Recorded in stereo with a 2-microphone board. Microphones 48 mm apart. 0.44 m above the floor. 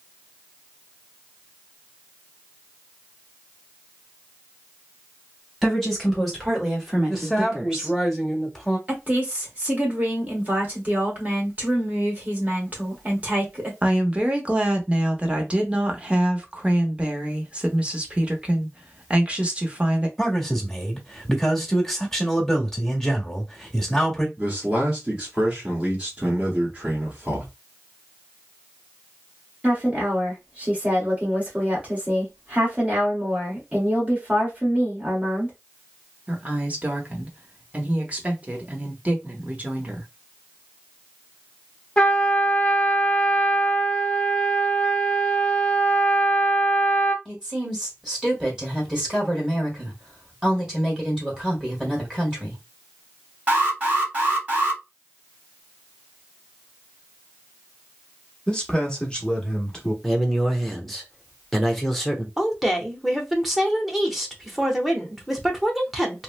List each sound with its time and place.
5.6 s a woman speaking: centre (ahead or behind), 1.6 m; by 8.0 s 10° right (ahead or behind), 1.3 m
7.1 s a woman speaking: 10° left (ahead or behind), 1.1 m
8.9 s a woman speaking: 35° right (ahead or behind), 1.6 m
13.8 s a woman speaking: 25° right (ahead or behind), 0.8 m
20.2 s a man speaking: 10° left (ahead or behind), 1.2 m
24.4 s a man speaking: 25° right (ahead or behind), 1.2 m
29.6 s a woman speaking: 30° right (ahead or behind), 1.4 m
36.3 s a woman speaking: 30° right (ahead or behind), 1.0 m
42.0 s a trumpet: 25° left (ahead or behind), 0.8 m
47.2 s a woman speaking: 15° right (ahead or behind), 1.4 m
53.5 s an alarm: 30° right (ahead or behind), 2.5 m
58.5 s a man speaking: 20° left (ahead or behind), 1.0 m
60.0 s a man speaking: centre (ahead or behind), 0.9 m
62.4 s a woman speaking: 5° right (ahead or behind), 0.9 m